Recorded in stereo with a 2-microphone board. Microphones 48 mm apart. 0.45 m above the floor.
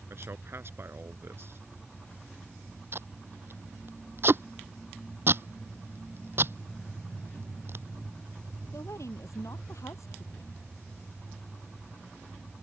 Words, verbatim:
I shall pass by all this. The wedding is not the house, Tribune.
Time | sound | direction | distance
0.1 | a man speaking | 55° right (ahead or behind) | ?
2.9 | tape being pulled | 50° right (ahead or behind) | ?
8.7 | a woman speaking | 80° left | ?